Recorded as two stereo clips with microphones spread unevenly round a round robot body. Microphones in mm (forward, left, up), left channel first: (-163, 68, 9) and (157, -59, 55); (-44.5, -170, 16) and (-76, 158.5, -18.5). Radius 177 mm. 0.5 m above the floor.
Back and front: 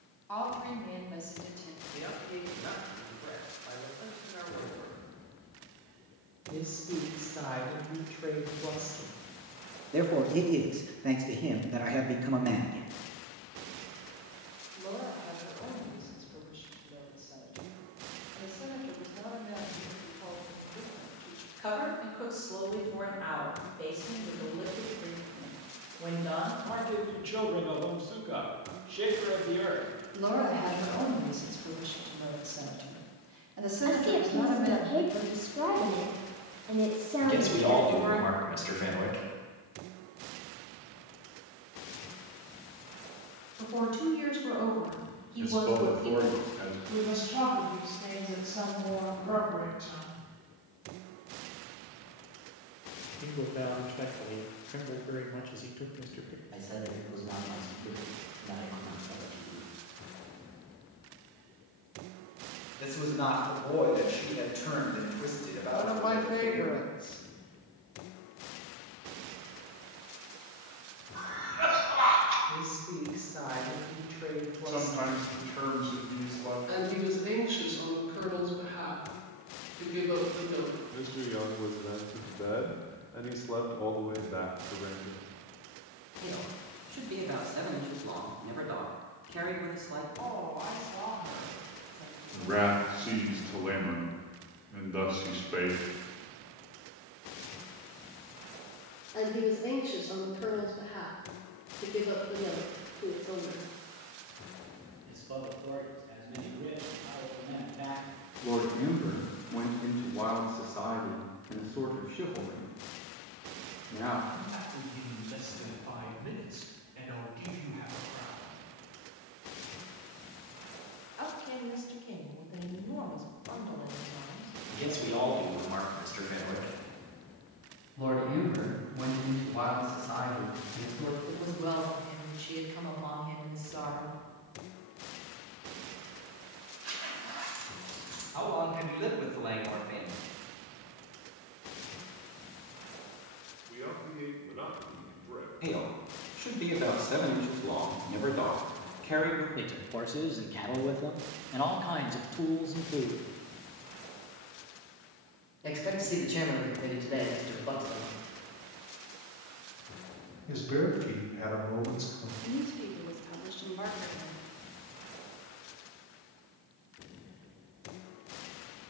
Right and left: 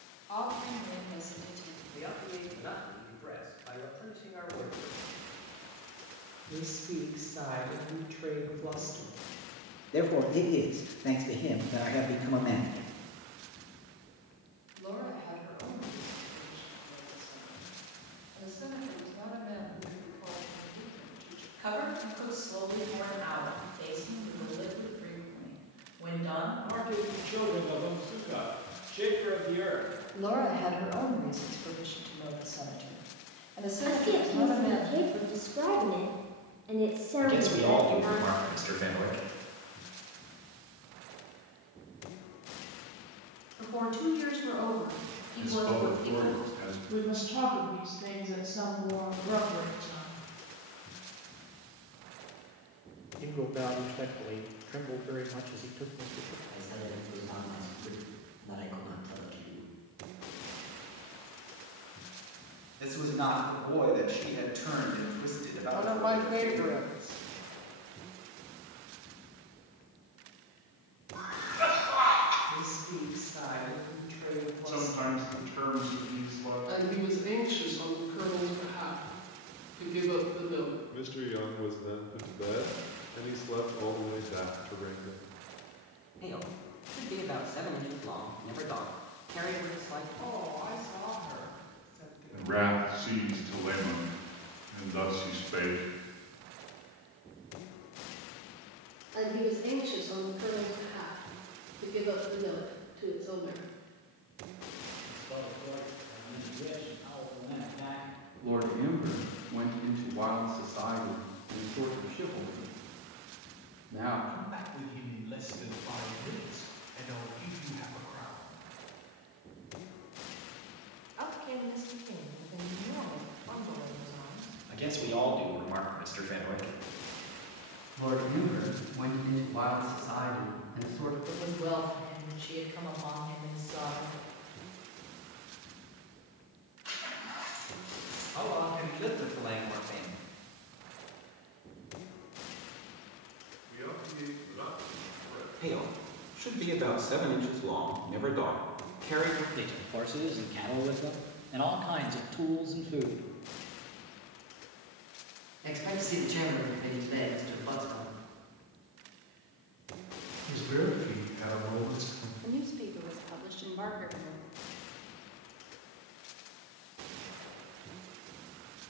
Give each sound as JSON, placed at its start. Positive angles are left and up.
{"t": 0.3, "sound": "a woman speaking", "azimuth_deg": -145, "distance_m": 1.2}
{"t": 1.9, "sound": "a man speaking", "azimuth_deg": 0, "distance_m": 2.0}
{"t": 6.5, "sound": "a woman speaking", "azimuth_deg": 95, "distance_m": 1.2}
{"t": 9.9, "sound": "a man speaking", "azimuth_deg": -75, "distance_m": 0.8}
{"t": 14.8, "sound": "a woman speaking", "azimuth_deg": 80, "distance_m": 1.7}
{"t": 21.6, "sound": "a woman speaking", "azimuth_deg": 70, "distance_m": 1.4}
{"t": 26.6, "sound": "a man speaking", "azimuth_deg": 35, "distance_m": 1.6}
{"t": 30.1, "sound": "a woman speaking", "azimuth_deg": 15, "distance_m": 1.4}
{"t": 33.9, "sound": "a woman speaking", "azimuth_deg": 50, "distance_m": 1.1}
{"t": 37.2, "sound": "a man speaking", "azimuth_deg": 115, "distance_m": 1.6}
{"t": 43.6, "sound": "a woman speaking", "azimuth_deg": -100, "distance_m": 1.2}
{"t": 45.4, "sound": "a man speaking", "azimuth_deg": 65, "distance_m": 1.2}
{"t": 46.9, "sound": "a woman speaking", "azimuth_deg": 40, "distance_m": 3.0}
{"t": 53.2, "sound": "a man speaking", "azimuth_deg": 165, "distance_m": 0.7}
{"t": 56.5, "sound": "a man speaking", "azimuth_deg": 60, "distance_m": 3.0}
{"t": 62.8, "sound": "a man speaking", "azimuth_deg": 90, "distance_m": 1.8}
{"t": 65.8, "sound": "a woman speaking", "azimuth_deg": 130, "distance_m": 0.7}
{"t": 71.2, "sound": "a cough", "azimuth_deg": 20, "distance_m": 1.7}
{"t": 72.5, "sound": "a woman speaking", "azimuth_deg": 75, "distance_m": 2.0}
{"t": 74.7, "sound": "a man speaking", "azimuth_deg": 60, "distance_m": 1.9}
{"t": 76.7, "sound": "a woman speaking", "azimuth_deg": 35, "distance_m": 2.5}
{"t": 80.9, "sound": "a man speaking", "azimuth_deg": -145, "distance_m": 0.7}
{"t": 86.2, "sound": "a man speaking", "azimuth_deg": 5, "distance_m": 1.3}
{"t": 90.2, "sound": "a woman speaking", "azimuth_deg": -25, "distance_m": 1.6}
{"t": 92.3, "sound": "a man speaking", "azimuth_deg": 70, "distance_m": 1.2}
{"t": 99.1, "sound": "a woman speaking", "azimuth_deg": 90, "distance_m": 1.0}
{"t": 105.1, "sound": "a man speaking", "azimuth_deg": 25, "distance_m": 1.3}
{"t": 108.4, "sound": "a man speaking", "azimuth_deg": 85, "distance_m": 0.9}
{"t": 114.3, "sound": "a man speaking", "azimuth_deg": 10, "distance_m": 2.0}
{"t": 121.2, "sound": "a woman speaking", "azimuth_deg": 115, "distance_m": 1.3}
{"t": 124.7, "sound": "a man speaking", "azimuth_deg": 110, "distance_m": 1.7}
{"t": 128.0, "sound": "a man speaking", "azimuth_deg": 95, "distance_m": 3.0}
{"t": 131.3, "sound": "a woman speaking", "azimuth_deg": 15, "distance_m": 1.6}
{"t": 136.8, "sound": "a zipper", "azimuth_deg": 5, "distance_m": 1.4}
{"t": 138.3, "sound": "a man speaking", "azimuth_deg": 20, "distance_m": 1.8}
{"t": 143.7, "sound": "a man speaking", "azimuth_deg": 55, "distance_m": 1.4}
{"t": 145.6, "sound": "a man speaking", "azimuth_deg": 115, "distance_m": 1.2}
{"t": 149.6, "sound": "a man speaking", "azimuth_deg": 100, "distance_m": 0.7}
{"t": 155.6, "sound": "a man speaking", "azimuth_deg": 90, "distance_m": 2.0}
{"t": 160.5, "sound": "a man speaking", "azimuth_deg": 95, "distance_m": 2.0}
{"t": 162.4, "sound": "a woman speaking", "azimuth_deg": 130, "distance_m": 0.8}